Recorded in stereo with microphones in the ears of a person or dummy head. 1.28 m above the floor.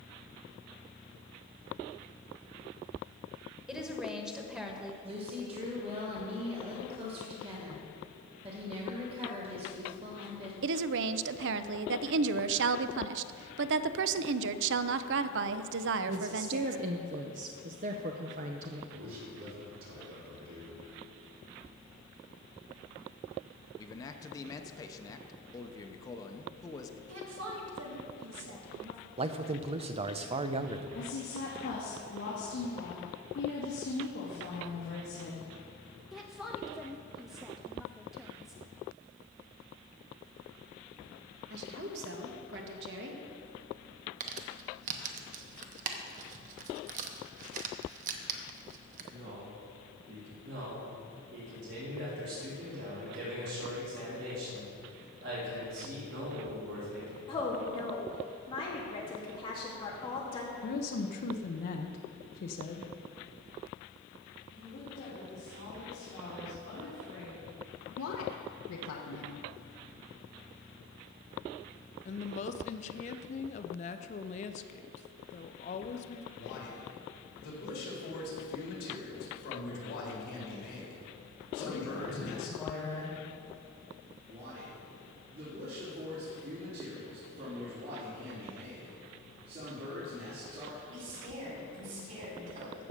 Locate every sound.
3.7 s a woman speaking: 5° right (ahead or behind), 1.3 m
5.0 s a woman speaking: 35° right (ahead or behind), 2 m
10.6 s a woman speaking: 70° right (ahead or behind), 0.5 m
16.1 s a woman speaking: 45° right (ahead or behind), 0.6 m
18.9 s a man speaking: 75° right (ahead or behind), 4.5 m
23.8 s a man speaking: 20° left (ahead or behind), 0.7 m
27.1 s a woman speaking: 80° right, 2.0 m
29.2 s a man speaking: 30° right (ahead or behind), 0.6 m
30.9 s a woman speaking: 60° left (ahead or behind), 2 m
36.1 s a woman speaking: centre (ahead or behind), 0.6 m
41.5 s a woman speaking: 60° right (ahead or behind), 1.8 m
44.2 s crumpling: 50° right (ahead or behind), 0.9 m
49.1 s a man speaking: 70° right (ahead or behind), 2 m
50.4 s a man speaking: 80° right, 4.5 m
57.3 s a woman speaking: 30° left (ahead or behind), 2.5 m
60.6 s a woman speaking: 55° left (ahead or behind), 0.8 m
64.5 s a woman speaking: 50° left (ahead or behind), 4 m
68.0 s a woman speaking: 85° left, 1.0 m
72.0 s a woman speaking: 35° left (ahead or behind), 0.6 m
76.3 s a man speaking: 55° left (ahead or behind), 4 m
81.6 s a man speaking: 15° left (ahead or behind), 3.5 m
84.3 s a man speaking: 60° right (ahead or behind), 3.5 m
90.9 s a woman speaking: 50° right (ahead or behind), 4.5 m